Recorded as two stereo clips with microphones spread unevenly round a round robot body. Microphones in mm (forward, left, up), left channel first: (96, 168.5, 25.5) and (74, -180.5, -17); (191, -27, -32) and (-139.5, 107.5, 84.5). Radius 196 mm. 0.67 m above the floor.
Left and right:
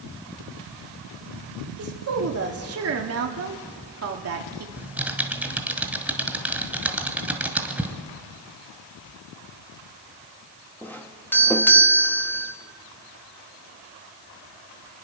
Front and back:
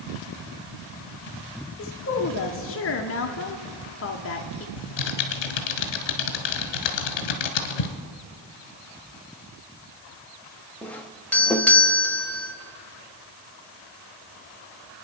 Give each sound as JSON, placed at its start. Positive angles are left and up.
{"t": 1.8, "sound": "a woman speaking", "azimuth_deg": -55, "distance_m": 1.1}
{"t": 4.8, "sound": "typing on a keyboard", "azimuth_deg": -5, "distance_m": 1.8}
{"t": 10.8, "sound": "a doorbell", "azimuth_deg": -5, "distance_m": 1.0}